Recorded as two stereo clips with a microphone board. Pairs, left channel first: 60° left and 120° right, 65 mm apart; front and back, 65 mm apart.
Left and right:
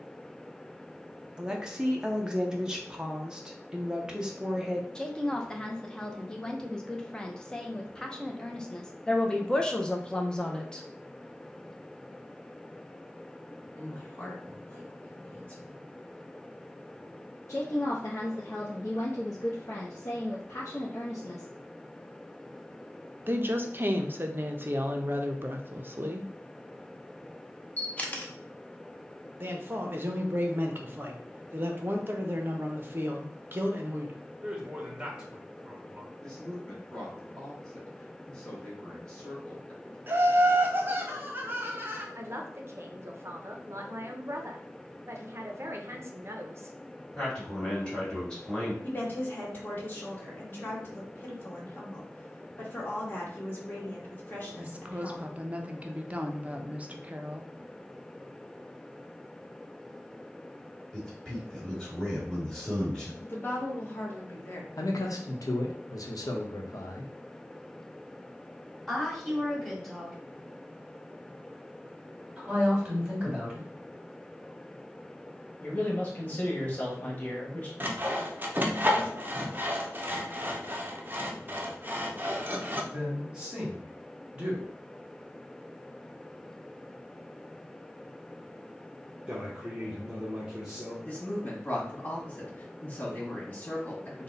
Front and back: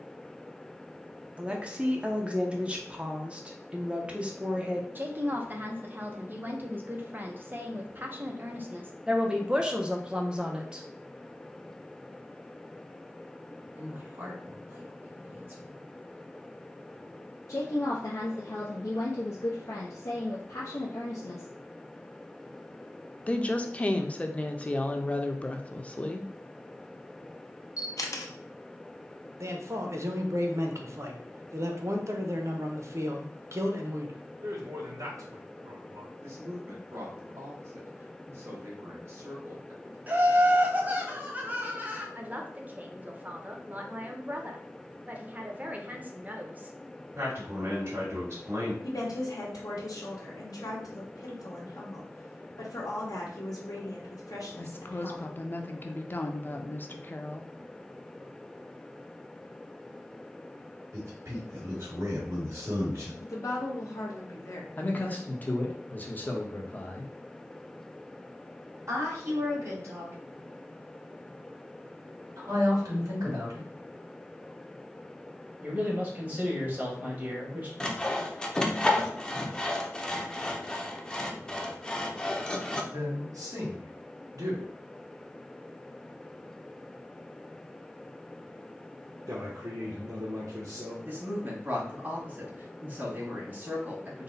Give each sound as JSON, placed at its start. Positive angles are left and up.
{"t": 1.4, "sound": "a woman speaking", "azimuth_deg": -165, "distance_m": 0.6}
{"t": 5.0, "sound": "a woman speaking", "azimuth_deg": 135, "distance_m": 0.7}
{"t": 9.1, "sound": "a woman speaking", "azimuth_deg": 120, "distance_m": 0.6}
{"t": 13.8, "sound": "a woman speaking", "azimuth_deg": 125, "distance_m": 1.8}
{"t": 17.5, "sound": "a woman speaking", "azimuth_deg": 25, "distance_m": 0.7}
{"t": 23.3, "sound": "a woman speaking", "azimuth_deg": -70, "distance_m": 0.5}
{"t": 27.8, "sound": "a camera shutter", "azimuth_deg": 0, "distance_m": 0.7}
{"t": 29.4, "sound": "a man speaking", "azimuth_deg": -165, "distance_m": 0.7}
{"t": 34.4, "sound": "a man speaking", "azimuth_deg": 165, "distance_m": 1.3}
{"t": 36.2, "sound": "a woman speaking", "azimuth_deg": 135, "distance_m": 1.8}
{"t": 40.1, "sound": "laughter", "azimuth_deg": -140, "distance_m": 0.9}
{"t": 42.1, "sound": "a man speaking", "azimuth_deg": -130, "distance_m": 0.6}
{"t": 47.1, "sound": "a man speaking", "azimuth_deg": 135, "distance_m": 2.5}
{"t": 48.8, "sound": "a woman speaking", "azimuth_deg": 0, "distance_m": 1.4}
{"t": 54.6, "sound": "a woman speaking", "azimuth_deg": -55, "distance_m": 0.5}
{"t": 60.9, "sound": "a man speaking", "azimuth_deg": 140, "distance_m": 2.0}
{"t": 63.2, "sound": "a woman speaking", "azimuth_deg": 15, "distance_m": 1.1}
{"t": 64.8, "sound": "a man speaking", "azimuth_deg": 60, "distance_m": 0.8}
{"t": 68.9, "sound": "a woman speaking", "azimuth_deg": 145, "distance_m": 2.0}
{"t": 72.4, "sound": "a man speaking", "azimuth_deg": 165, "distance_m": 2.0}
{"t": 75.6, "sound": "a man speaking", "azimuth_deg": 120, "distance_m": 1.7}
{"t": 77.8, "sound": "sawing", "azimuth_deg": -75, "distance_m": 0.5}
{"t": 82.9, "sound": "a man speaking", "azimuth_deg": 165, "distance_m": 1.9}
{"t": 89.3, "sound": "a man speaking", "azimuth_deg": 165, "distance_m": 0.9}
{"t": 91.0, "sound": "a woman speaking", "azimuth_deg": 120, "distance_m": 1.9}